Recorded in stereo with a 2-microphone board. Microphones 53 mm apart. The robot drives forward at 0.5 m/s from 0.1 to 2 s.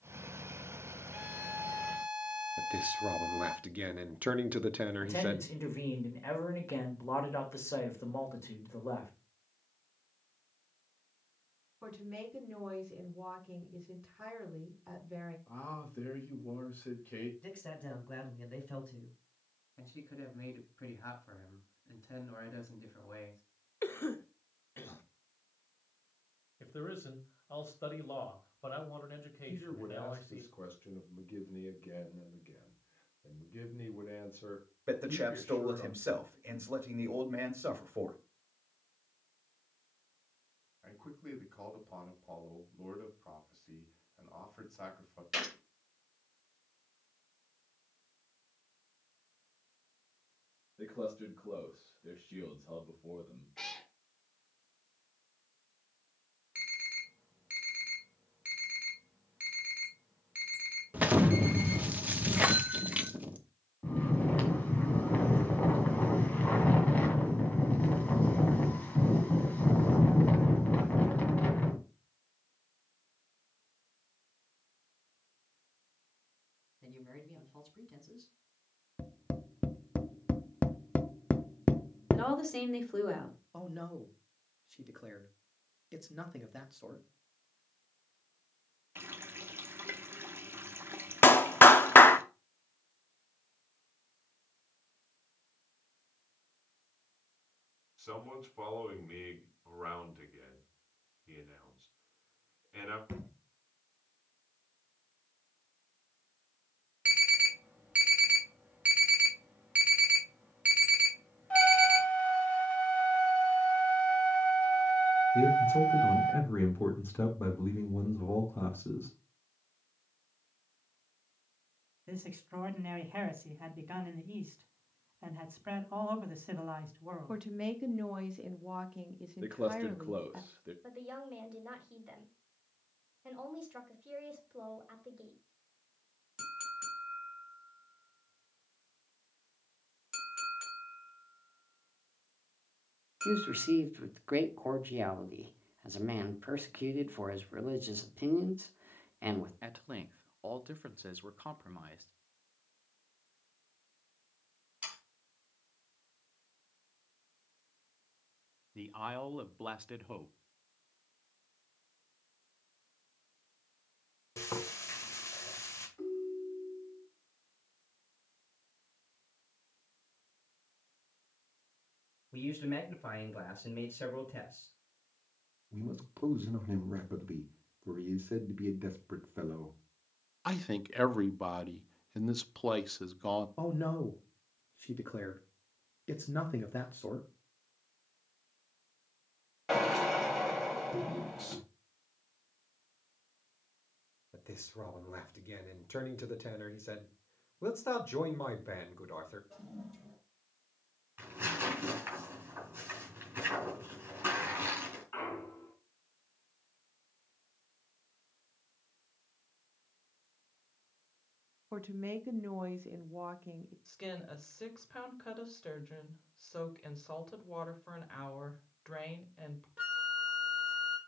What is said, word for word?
At this, Robin laughed again, and turning to the tanner, he said, Attendants intervened and ever and again blotted out the sight of the multitude to the left. For to make a noise in walking is entirely at variance. Ah, there you are, said Kate. Dick sat down gladly, and they fell to. And she could have made it pretty hot for him, in ten or a dozen different ways. If there isn't, I'll study law, but I want an education. Peter would ask this question of McGivney again and again, and McGivney would answer, Bet the chap stole it himself, and's letting the old man suffer for it. And quickly they called upon Apollo, Lord of Prophecy, and offered sacrifice. They clustered close, their shields held before them. Then you married me on false pretenses. But all the same, they flew out. Oh no, she declared. It's nothing of that sort. Someone's following me around again, he announced. And I'm... They have consulted on every important step by believing ones of all classes. This extraordinary heresy had begun in the East, and had spread all over the civilized world. For to make a noise in walking is entirely... They clustered close. At... But the young man did not heed them, and only struck a furious blow at the gate. He was received with great cordiality as a man persecuted for his religious opinions, and with... At length, all differences were compromised. The Isle of Blasted Hope. We used a magnifying glass and made several tests. We must close in on him rapidly, for he is said to be a desperate fellow. I think everybody in this place has gone. Oh no, she declared. It's nothing of that sort. At this, Robin laughed again, and turning to the tanner, he said, Wilt thou join my band, good Arthur? For to make a noise in walking... Skin a six-pound cut of sturgeon, soak in salted water for an hour, drain and...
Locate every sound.
1.1 s a violin: 30° right (ahead or behind), 0.9 m; by 3.6 s 20° right (ahead or behind), 1.3 m
2.6 s a man speaking: 30° right (ahead or behind), 0.7 m
5.0 s a man speaking: 60° left (ahead or behind), 2.5 m
11.8 s a woman speaking: 20° right (ahead or behind), 5.5 m
15.5 s a man speaking: 30° left (ahead or behind), 2.5 m
17.4 s a man speaking: 25° left (ahead or behind), 3.5 m
19.8 s a man speaking: 80° left, 3 m
23.8 s a cough: 50° left (ahead or behind), 1.1 m
26.6 s a man speaking: 55° left (ahead or behind), 2.5 m
29.4 s a man speaking: 40° left (ahead or behind), 2 m
34.9 s a man speaking: 50° right (ahead or behind), 2 m
40.8 s a man speaking: 5° left (ahead or behind), 3.5 m
45.3 s a gunshot: 10° right (ahead or behind), 6 m
50.8 s a man speaking: 5° right (ahead or behind), 3.5 m
53.6 s a cat meowing: 5° left (ahead or behind), 0.8 m
56.5 s an alarm: 30° right (ahead or behind), 3 m
60.9 s an explosion: 30° right (ahead or behind), 0.8 m
62.4 s a bell: 25° right (ahead or behind), 0.6 m
63.8 s snoring: 30° left (ahead or behind), 2 m
76.8 s a man speaking: centre (ahead or behind), 4.5 m
79.0 s tapping: 25° left (ahead or behind), 0.5 m
82.1 s a woman speaking: 10° left (ahead or behind), 2 m
83.5 s a man speaking: 5° right (ahead or behind), 1.3 m
89.0 s a running tap: 45° right (ahead or behind), 0.7 m
91.2 s a clap: 45° left (ahead or behind), 0.8 m
98.0 s a man speaking: 10° right (ahead or behind), 6 m
103.1 s a thud: 45° right (ahead or behind), 4 m
107.0 s an alarm: 30° right (ahead or behind), 2.5 m
111.5 s a trumpet: 20° left (ahead or behind), 2.5 m
115.3 s a man speaking: 40° left (ahead or behind), 2 m
122.1 s a man speaking: 40° right (ahead or behind), 1.5 m
127.3 s a woman speaking: 15° right (ahead or behind), 1.0 m
129.4 s a man speaking: 30° right (ahead or behind), 0.7 m
130.8 s a woman speaking: 25° right (ahead or behind), 2.5 m
136.4 s a clink: 15° right (ahead or behind), 4.5 m
143.2 s a man speaking: 40° right (ahead or behind), 0.9 m
149.6 s a man speaking: 35° right (ahead or behind), 0.6 m
154.8 s sawing: 30° right (ahead or behind), 4 m
158.8 s a man speaking: 20° right (ahead or behind), 0.6 m
164.4 s frying: 75° left (ahead or behind), 1.8 m
166.0 s a ringtone: 75° left (ahead or behind), 2 m
172.3 s a man speaking: 40° left (ahead or behind), 3 m
175.7 s a man speaking: 40° right (ahead or behind), 1.2 m
180.4 s a man speaking: 5° left (ahead or behind), 0.6 m
183.6 s a man speaking: 45° left (ahead or behind), 0.9 m
189.7 s a drill: 5° right (ahead or behind), 3.5 m
194.3 s a man speaking: 55° left (ahead or behind), 1.7 m
199.5 s a toilet flushing: 5° right (ahead or behind), 6 m
201.2 s tearing paper: 45° right (ahead or behind), 4.5 m
205.1 s a clunk: 45° left (ahead or behind), 2.5 m
211.7 s a woman speaking: 45° right (ahead or behind), 0.8 m
213.8 s a woman speaking: 10° left (ahead or behind), 2 m
219.8 s a flute: 30° right (ahead or behind), 2 m